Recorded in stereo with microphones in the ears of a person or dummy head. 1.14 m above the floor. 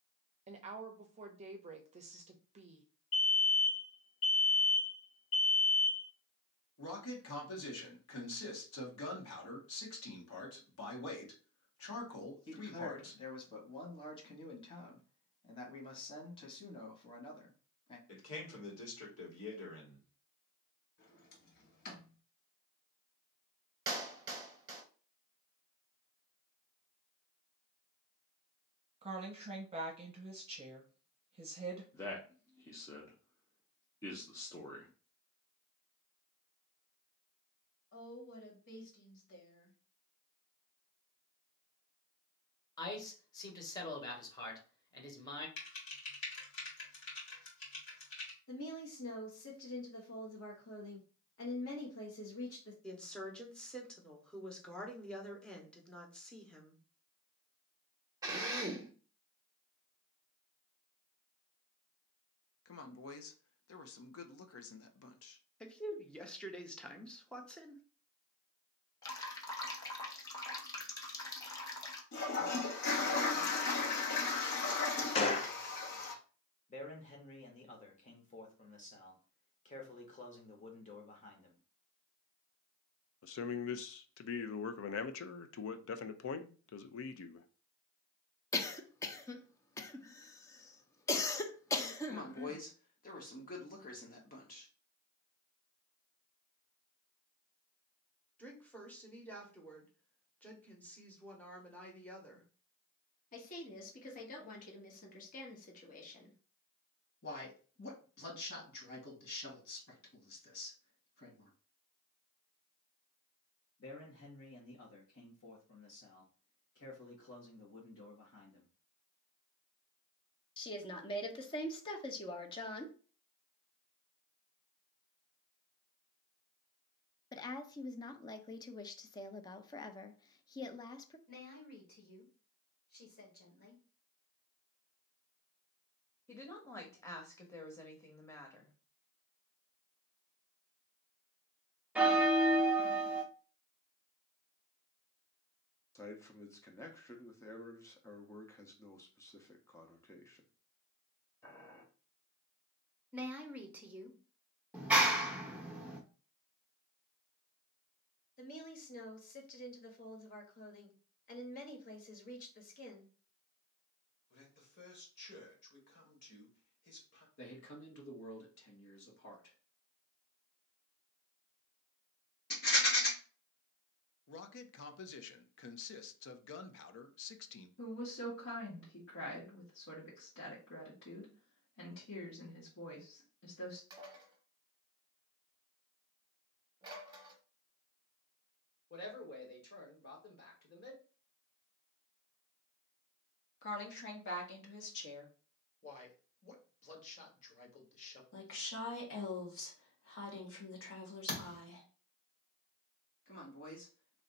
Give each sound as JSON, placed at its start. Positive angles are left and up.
{"t": 0.5, "sound": "a woman speaking", "side_deg": -30, "distance_m": 0.6}
{"t": 3.1, "sound": "a fire alarm", "side_deg": 40, "distance_m": 1.4}
{"t": 6.8, "sound": "a man speaking", "side_deg": 80, "distance_m": 1.6}
{"t": 12.5, "sound": "a man speaking", "side_deg": 25, "distance_m": 1.3}
{"t": 18.1, "sound": "a man speaking", "side_deg": 80, "distance_m": 2.0}
{"t": 21.0, "sound": "a sliding door", "side_deg": 55, "distance_m": 2.0}
{"t": 23.9, "sound": "a clap", "side_deg": -25, "distance_m": 1.3}
{"t": 29.0, "sound": "a woman speaking", "side_deg": -30, "distance_m": 1.2}
{"t": 31.9, "sound": "a man speaking", "side_deg": 15, "distance_m": 0.6}
{"t": 37.9, "sound": "a woman speaking", "side_deg": 65, "distance_m": 2.0}
{"t": 42.8, "sound": "a man speaking", "side_deg": 20, "distance_m": 1.3}
{"t": 45.6, "sound": "typing on a keyboard", "side_deg": 80, "distance_m": 2.0}
{"t": 48.5, "sound": "a woman speaking", "side_deg": 80, "distance_m": 1.4}
{"t": 52.8, "sound": "a woman speaking", "side_deg": 0, "distance_m": 1.0}
{"t": 58.2, "sound": "a drill", "side_deg": -20, "distance_m": 0.8}
{"t": 62.6, "sound": "a woman speaking", "side_deg": 70, "distance_m": 0.7}
{"t": 65.6, "sound": "a man speaking", "side_deg": 5, "distance_m": 0.7}
{"t": 69.0, "sound": "dripping", "side_deg": 20, "distance_m": 0.8}
{"t": 72.1, "sound": "a toilet flushing", "side_deg": 55, "distance_m": 0.9}
{"t": 75.2, "sound": "a gunshot", "side_deg": 30, "distance_m": 0.6}
{"t": 76.7, "sound": "a man speaking", "side_deg": 40, "distance_m": 1.1}
{"t": 83.2, "sound": "a man speaking", "side_deg": 75, "distance_m": 0.5}
{"t": 88.5, "sound": "a cough", "side_deg": 15, "distance_m": 0.6}
{"t": 92.0, "sound": "a woman speaking", "side_deg": 50, "distance_m": 1.1}
{"t": 98.4, "sound": "a woman speaking", "side_deg": 10, "distance_m": 1.0}
{"t": 103.3, "sound": "a woman speaking", "side_deg": 45, "distance_m": 1.1}
{"t": 107.2, "sound": "a man speaking", "side_deg": 60, "distance_m": 2.5}
{"t": 113.8, "sound": "a man speaking", "side_deg": 70, "distance_m": 1.5}
{"t": 120.6, "sound": "a woman speaking", "side_deg": 25, "distance_m": 0.9}
{"t": 127.3, "sound": "a woman speaking", "side_deg": 20, "distance_m": 0.6}
{"t": 131.3, "sound": "a woman speaking", "side_deg": 50, "distance_m": 1.6}
{"t": 136.3, "sound": "a woman speaking", "side_deg": 15, "distance_m": 1.0}
{"t": 141.9, "sound": "a bell", "side_deg": -5, "distance_m": 0.6}
{"t": 145.9, "sound": "a man speaking", "side_deg": 15, "distance_m": 0.7}
{"t": 151.4, "sound": "boiling", "side_deg": 15, "distance_m": 1.2}
{"t": 153.1, "sound": "a woman speaking", "side_deg": -10, "distance_m": 0.9}
{"t": 154.7, "sound": "a clap", "side_deg": -10, "distance_m": 0.7}
{"t": 158.4, "sound": "a woman speaking", "side_deg": 45, "distance_m": 1.4}
{"t": 164.3, "sound": "a man speaking", "side_deg": 60, "distance_m": 1.6}
{"t": 167.4, "sound": "a man speaking", "side_deg": 70, "distance_m": 1.8}
{"t": 172.5, "sound": "a rattle", "side_deg": 55, "distance_m": 1.2}
{"t": 174.3, "sound": "a man speaking", "side_deg": 65, "distance_m": 0.6}
{"t": 177.8, "sound": "a woman speaking", "side_deg": 65, "distance_m": 1.6}
{"t": 183.9, "sound": "dishes clattering", "side_deg": -25, "distance_m": 0.9}
{"t": 188.9, "sound": "a man speaking", "side_deg": 55, "distance_m": 1.4}
{"t": 193.6, "sound": "a woman speaking", "side_deg": 60, "distance_m": 1.3}
{"t": 195.8, "sound": "a man speaking", "side_deg": 35, "distance_m": 1.2}
{"t": 198.3, "sound": "a woman speaking", "side_deg": 70, "distance_m": 1.6}
{"t": 201.3, "sound": "a thud", "side_deg": 50, "distance_m": 1.7}
{"t": 203.2, "sound": "a woman speaking", "side_deg": 60, "distance_m": 2.0}